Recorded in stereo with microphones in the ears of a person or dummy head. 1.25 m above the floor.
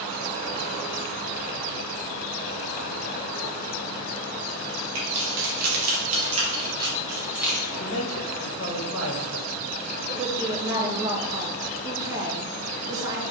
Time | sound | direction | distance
5.0 | keys jangling | 70° right (ahead or behind) | 1.8 m
7.7 | a man speaking | 65° left (ahead or behind) | 1.0 m
10.1 | a woman speaking | 20° right (ahead or behind) | 1.0 m